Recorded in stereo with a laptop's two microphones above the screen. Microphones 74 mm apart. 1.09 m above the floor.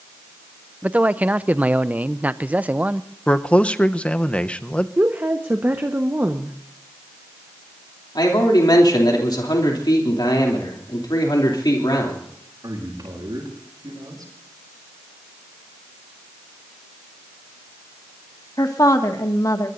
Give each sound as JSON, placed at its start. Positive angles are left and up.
{"t": 0.8, "sound": "a man speaking", "side_deg": -20, "distance_m": 0.7}
{"t": 3.3, "sound": "a man speaking", "side_deg": 15, "distance_m": 0.8}
{"t": 5.0, "sound": "a woman speaking", "side_deg": -30, "distance_m": 1.2}
{"t": 8.2, "sound": "a man speaking", "side_deg": 75, "distance_m": 3.0}
{"t": 12.6, "sound": "a man speaking", "side_deg": -70, "distance_m": 8.0}
{"t": 18.6, "sound": "a woman speaking", "side_deg": 60, "distance_m": 2.0}